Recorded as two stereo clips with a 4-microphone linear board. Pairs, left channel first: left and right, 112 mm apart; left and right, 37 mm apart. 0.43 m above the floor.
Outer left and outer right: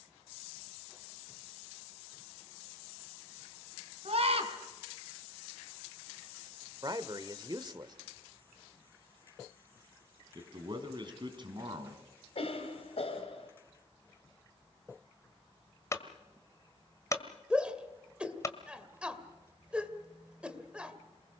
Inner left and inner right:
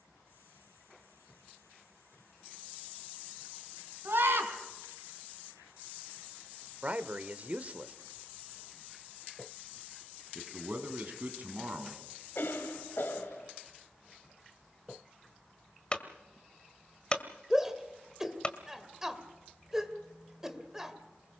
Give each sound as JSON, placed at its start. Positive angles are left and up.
{"t": 4.0, "sound": "a scream", "side_deg": -60, "distance_m": 4.0}
{"t": 6.8, "sound": "a man speaking", "side_deg": -40, "distance_m": 1.1}
{"t": 10.3, "sound": "a man speaking", "side_deg": -45, "distance_m": 3.0}
{"t": 12.3, "sound": "a cough", "side_deg": 65, "distance_m": 1.8}
{"t": 15.9, "sound": "a clunk", "side_deg": 25, "distance_m": 1.6}
{"t": 17.5, "sound": "a shout", "side_deg": -10, "distance_m": 1.8}